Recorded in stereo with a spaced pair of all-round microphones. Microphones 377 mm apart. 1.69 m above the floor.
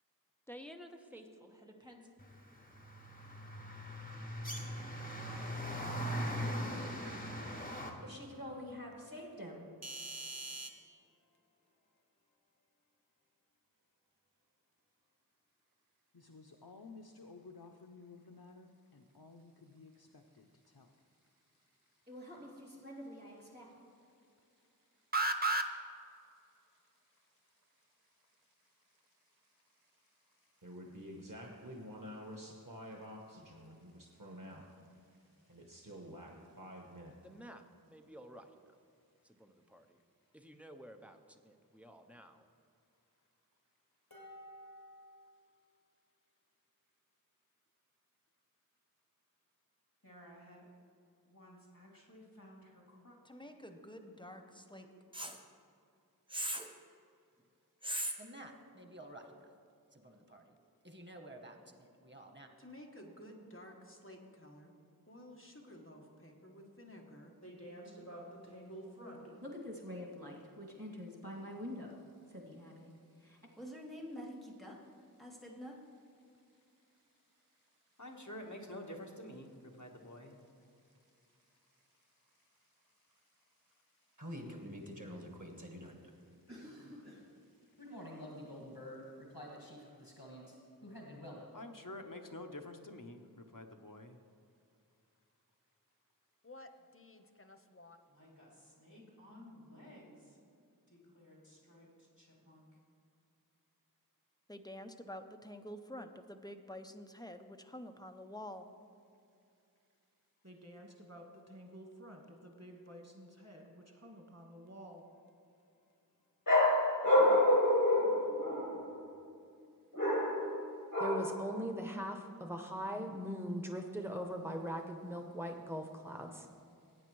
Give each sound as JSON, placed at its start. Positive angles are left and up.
{"t": 0.5, "sound": "a woman speaking", "side_deg": 5, "distance_m": 0.6}
{"t": 2.2, "sound": "a bird", "side_deg": 25, "distance_m": 1.1}
{"t": 8.0, "sound": "a woman speaking", "side_deg": -70, "distance_m": 1.9}
{"t": 9.8, "sound": "a doorbell", "side_deg": -45, "distance_m": 0.8}
{"t": 16.1, "sound": "a woman speaking", "side_deg": 85, "distance_m": 0.6}
{"t": 22.1, "sound": "a woman speaking", "side_deg": -25, "distance_m": 3.0}
{"t": 25.1, "sound": "an alarm", "side_deg": -25, "distance_m": 0.6}
{"t": 30.6, "sound": "a man speaking", "side_deg": -60, "distance_m": 1.0}
{"t": 37.2, "sound": "a man speaking", "side_deg": -5, "distance_m": 0.6}
{"t": 44.1, "sound": "dishes clattering", "side_deg": 70, "distance_m": 4.5}
{"t": 50.0, "sound": "a woman speaking", "side_deg": 65, "distance_m": 3.0}
{"t": 53.2, "sound": "a woman speaking", "side_deg": 15, "distance_m": 0.7}
{"t": 55.1, "sound": "a whoosh", "side_deg": -15, "distance_m": 0.7}
{"t": 58.2, "sound": "a man speaking", "side_deg": -30, "distance_m": 1.0}
{"t": 62.6, "sound": "a woman speaking", "side_deg": 35, "distance_m": 1.3}
{"t": 67.4, "sound": "a woman speaking", "side_deg": 45, "distance_m": 3.5}
{"t": 69.4, "sound": "a woman speaking", "side_deg": -65, "distance_m": 2.0}
{"t": 73.6, "sound": "a woman speaking", "side_deg": 0, "distance_m": 1.6}
{"t": 78.0, "sound": "a man speaking", "side_deg": 50, "distance_m": 1.2}
{"t": 84.2, "sound": "a man speaking", "side_deg": -55, "distance_m": 1.3}
{"t": 86.5, "sound": "a cough", "side_deg": -45, "distance_m": 2.5}
{"t": 87.8, "sound": "a man speaking", "side_deg": 80, "distance_m": 1.5}
{"t": 91.5, "sound": "a man speaking", "side_deg": 60, "distance_m": 0.7}
{"t": 96.4, "sound": "a woman speaking", "side_deg": 35, "distance_m": 0.6}
{"t": 98.1, "sound": "a woman speaking", "side_deg": 50, "distance_m": 3.0}
{"t": 104.5, "sound": "a woman speaking", "side_deg": 10, "distance_m": 0.5}
{"t": 110.4, "sound": "a woman speaking", "side_deg": -45, "distance_m": 1.4}
{"t": 116.5, "sound": "a dog barking", "side_deg": 65, "distance_m": 3.0}
{"t": 121.0, "sound": "a woman speaking", "side_deg": -5, "distance_m": 0.6}